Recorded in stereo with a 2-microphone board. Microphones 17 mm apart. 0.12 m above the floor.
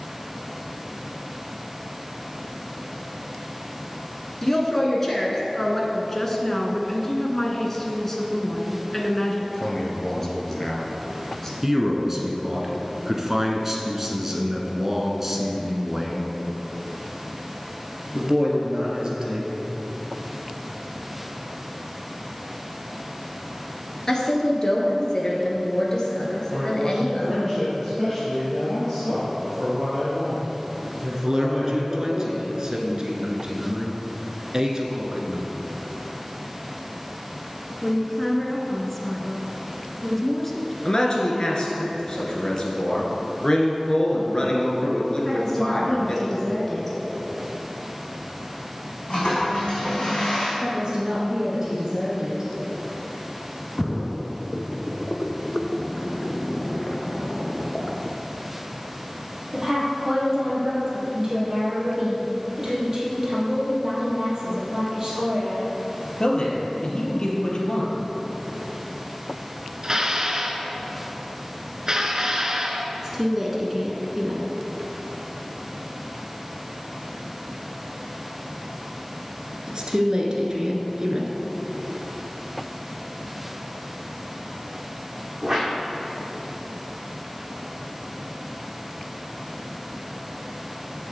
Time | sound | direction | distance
4.4 | a woman speaking | 20° left (ahead or behind) | 1.5 m
5.9 | a woman speaking | 15° left (ahead or behind) | 1.1 m
9.5 | a man speaking | 20° left (ahead or behind) | 2.0 m
11.6 | a man speaking | 20° right (ahead or behind) | 1.3 m
18.1 | a man speaking | 35° right (ahead or behind) | 2.5 m
24.1 | a woman speaking | 35° left (ahead or behind) | 2.5 m
26.5 | a man speaking | 10° right (ahead or behind) | 2.5 m
31.2 | a man speaking | 35° right (ahead or behind) | 1.4 m
37.8 | a woman speaking | 15° left (ahead or behind) | 1.3 m
40.9 | a man speaking | 40° left (ahead or behind) | 2.0 m
45.2 | a woman speaking | 20° left (ahead or behind) | 1.4 m
49.1 | a toilet flushing | 55° left (ahead or behind) | 3.5 m
50.6 | a woman speaking | 30° right (ahead or behind) | 2 m
53.8 | a splash | 20° left (ahead or behind) | 0.6 m
59.5 | a woman speaking | 25° right (ahead or behind) | 3 m
66.2 | a man speaking | 45° left (ahead or behind) | 2.5 m
69.8 | dishes clattering | 35° right (ahead or behind) | 0.9 m
73.0 | a woman speaking | 15° right (ahead or behind) | 1.0 m
79.7 | a woman speaking | 45° right (ahead or behind) | 1.5 m
85.4 | a whoosh | 30° right (ahead or behind) | 2.5 m